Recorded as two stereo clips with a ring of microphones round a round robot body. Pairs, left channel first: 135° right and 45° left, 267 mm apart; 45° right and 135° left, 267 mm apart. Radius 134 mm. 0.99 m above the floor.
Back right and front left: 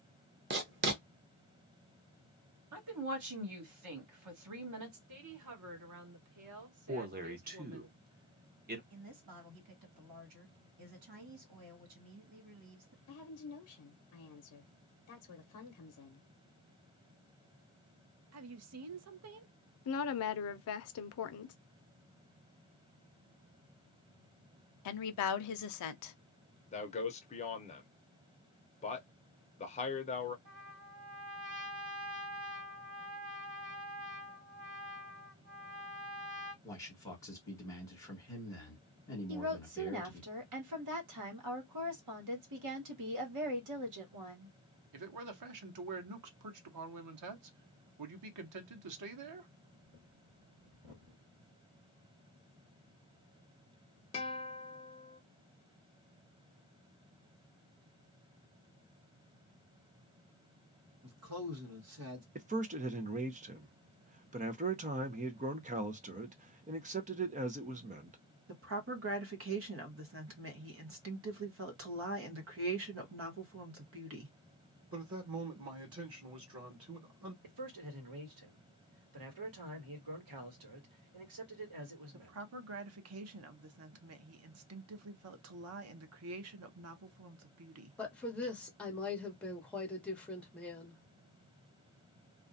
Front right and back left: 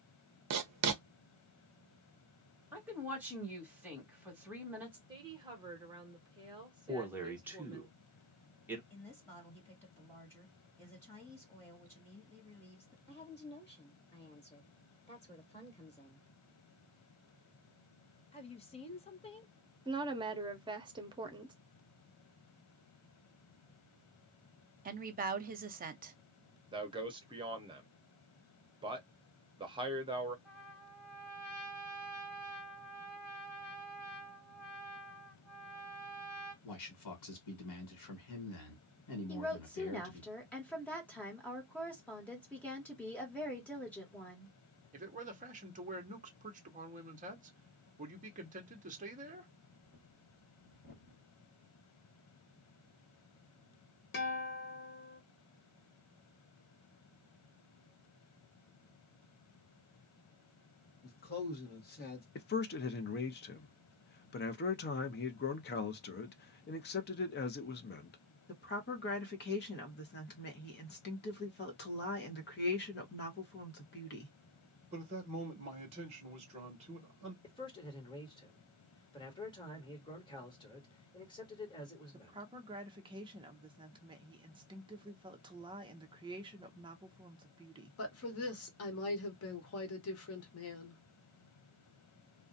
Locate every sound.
0.5 s writing: 100° left, 0.7 m
2.7 s a woman speaking: 50° left, 1.4 m
5.1 s a woman speaking: 60° left, 1.2 m
6.9 s a man speaking: 60° left, 0.8 m
8.9 s a woman speaking: 25° left, 1.7 m
13.1 s a woman speaking: 120° right, 0.8 m
18.3 s a woman speaking: 20° left, 0.6 m
19.9 s a woman speaking: 155° right, 0.6 m
24.9 s a woman speaking: 165° right, 0.6 m
26.7 s a man speaking: 170° right, 0.7 m
30.4 s a trumpet: 50° left, 1.4 m
36.6 s a man speaking: 55° right, 1.3 m
39.3 s a woman speaking: 40° left, 1.3 m
44.9 s a man speaking: 70° left, 0.9 m
49.7 s breathing: 15° left, 1.5 m
54.1 s a guitar: 75° right, 0.8 m
61.0 s a man speaking: 10° left, 1.3 m
62.4 s a man speaking: 10° right, 0.6 m
68.5 s a woman speaking: 5° left, 1.1 m
74.9 s a man speaking: 70° left, 1.3 m
77.4 s a man speaking: 30° left, 1.4 m
82.1 s a woman speaking: 65° left, 0.6 m
88.0 s a woman speaking: 50° right, 1.1 m